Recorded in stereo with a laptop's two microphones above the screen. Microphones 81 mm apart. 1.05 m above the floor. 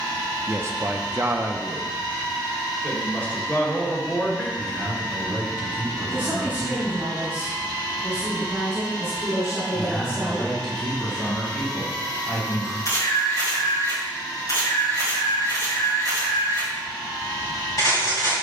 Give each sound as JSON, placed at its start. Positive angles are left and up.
{"t": 0.5, "sound": "a man speaking", "side_deg": -30, "distance_m": 0.6}
{"t": 2.8, "sound": "a woman speaking", "side_deg": 20, "distance_m": 3.0}
{"t": 4.6, "sound": "a man speaking", "side_deg": -25, "distance_m": 2.5}
{"t": 6.1, "sound": "a woman speaking", "side_deg": -30, "distance_m": 1.7}
{"t": 9.7, "sound": "a man speaking", "side_deg": 5, "distance_m": 2.5}
{"t": 12.8, "sound": "a camera shutter", "side_deg": 45, "distance_m": 3.0}